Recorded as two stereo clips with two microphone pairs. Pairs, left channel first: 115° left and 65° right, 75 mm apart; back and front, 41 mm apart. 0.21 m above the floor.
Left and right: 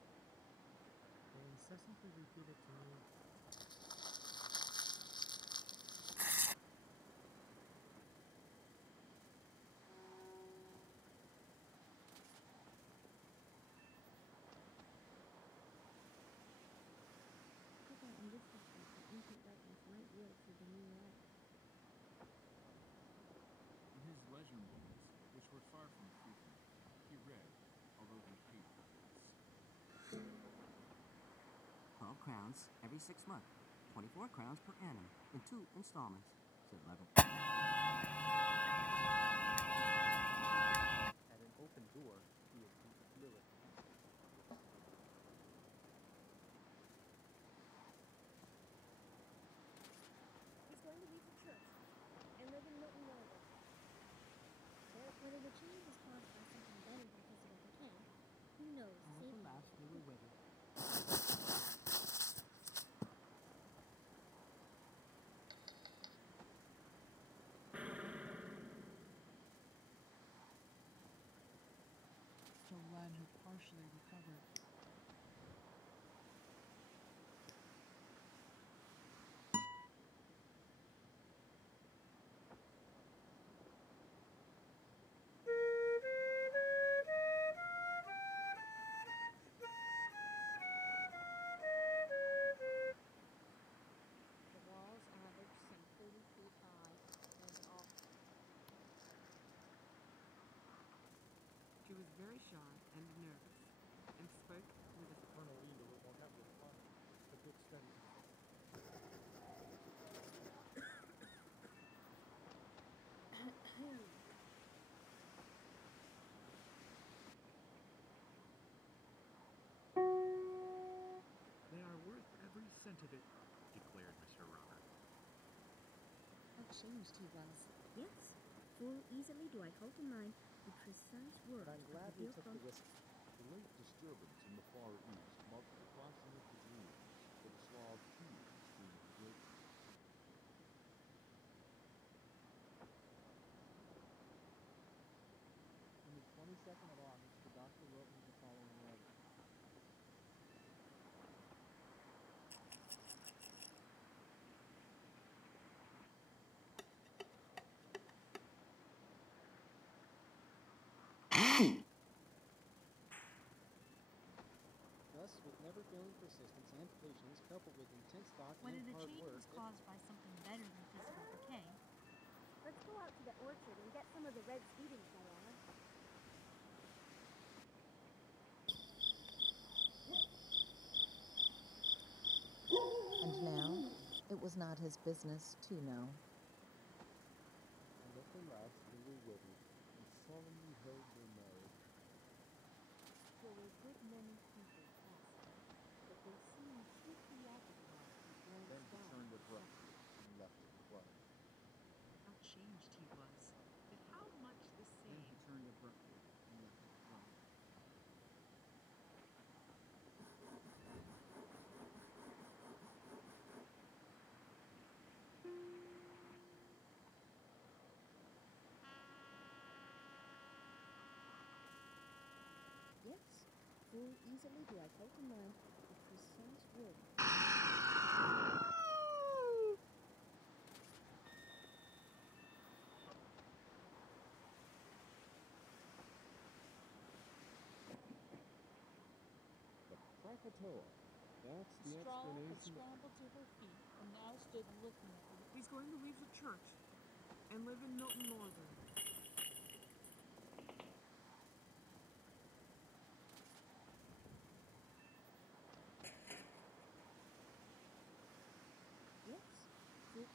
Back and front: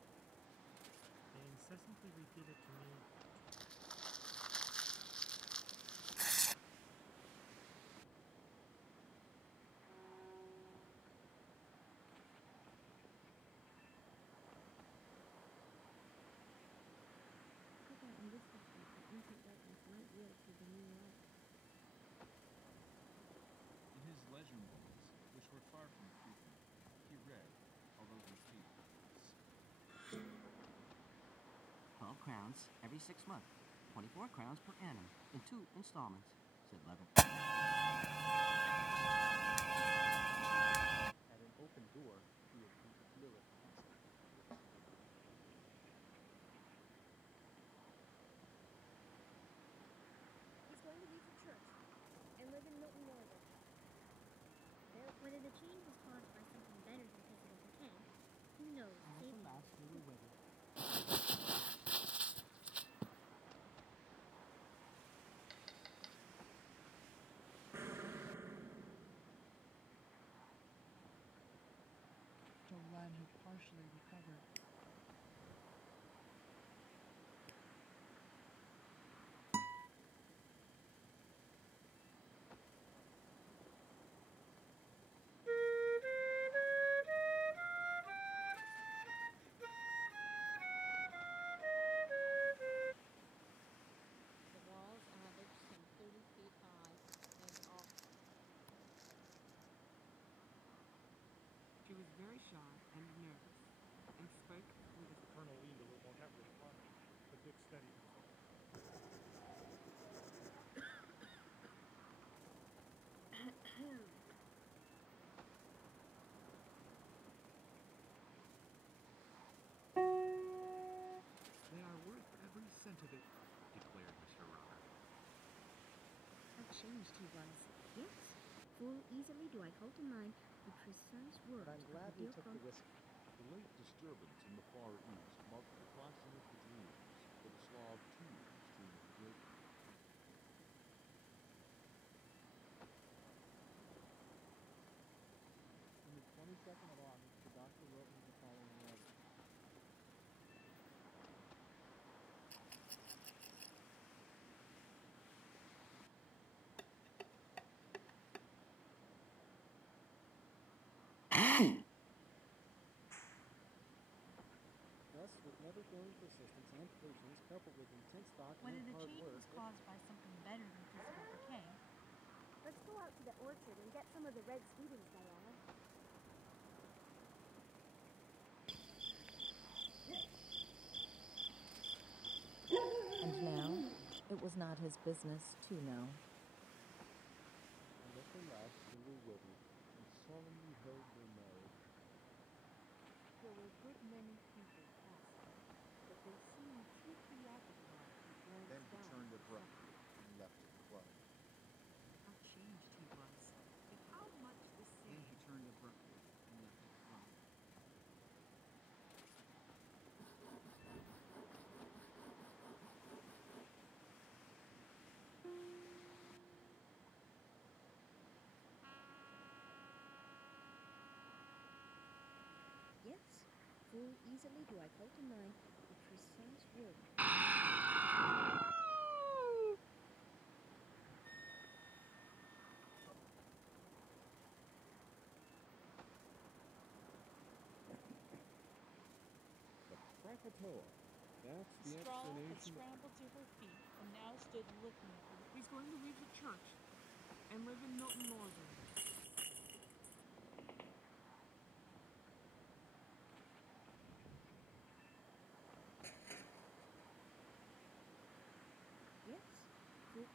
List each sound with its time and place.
1.3 s a man speaking: 65° right
3.5 s crumpling: 115° left
6.2 s tearing paper: 95° right
9.8 s a violin: 60° left
17.9 s a woman speaking: 5° right
23.9 s a man speaking: 25° right
29.9 s dishes clattering: 100° right
32.0 s a man speaking: 125° left
37.2 s an alarm: 95° left
41.3 s a man speaking: 175° left
44.5 s a snare drum: 120° left
50.7 s a woman speaking: 10° right
55.2 s a woman speaking: 50° right
59.0 s a man speaking: 170° left
60.8 s crumpling: 60° left
65.5 s tapping: 75° right
67.7 s an explosion: 5° left
72.7 s a woman speaking: 145° right
74.5 s a finger snap: 140° left
79.5 s a guitar: 10° right
85.5 s a flute: 65° left
94.5 s a woman speaking: 65° left
96.8 s crumpling: 90° left
98.7 s a camera shutter: 155° right
101.8 s a woman speaking: 15° right
105.3 s a man speaking: 100° left
108.7 s writing: 175° right
110.8 s a cough: 60° left
113.3 s throat clearing: 130° left
120.0 s a piano: 60° right
121.7 s a man speaking: 45° left
126.6 s a woman speaking: 55° right
128.0 s a woman speaking: 55° left
131.6 s a man speaking: 110° right
133.4 s a man speaking: 75° right
146.1 s a man speaking: 160° right
152.5 s a rattle: 125° right
156.8 s dishes clattering: 155° right
161.3 s a drill: 170° right
162.9 s a clap: straight behind
165.1 s a man speaking: 15° left
168.6 s a woman speaking: 140° right
170.9 s a squeak: 35° right
172.6 s a woman speaking: 40° left
178.7 s a dog barking: 65° right
183.2 s a woman speaking: 25° right
188.0 s a man speaking: 60° left
193.4 s a woman speaking: 50° right
198.7 s a man speaking: 105° left
202.3 s a woman speaking: 10° left
205.1 s a man speaking: 75° right
210.2 s sawing: 125° right
215.4 s a piano: 130° right
218.8 s a trumpet: 35° left
223.0 s a woman speaking: 80° left
227.2 s a scream: 30° right
231.2 s a flute: 140° right
237.9 s a cough: straight ahead
239.9 s a man speaking: 25° right
241.8 s a woman speaking: 105° left
245.5 s a woman speaking: 155° left
248.0 s a clink: 45° left
250.4 s a squeak: 150° right
256.0 s crushing: 170° left
259.2 s a woman speaking: 60° right